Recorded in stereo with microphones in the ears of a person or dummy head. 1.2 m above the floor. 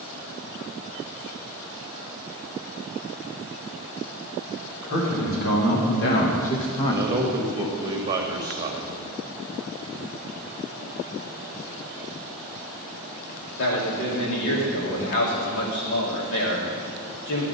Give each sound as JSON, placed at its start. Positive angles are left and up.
{"t": 4.8, "sound": "a man speaking", "side_deg": 70, "distance_m": 4.0}
{"t": 6.9, "sound": "a man speaking", "side_deg": -20, "distance_m": 1.7}
{"t": 13.6, "sound": "a man speaking", "side_deg": 65, "distance_m": 3.0}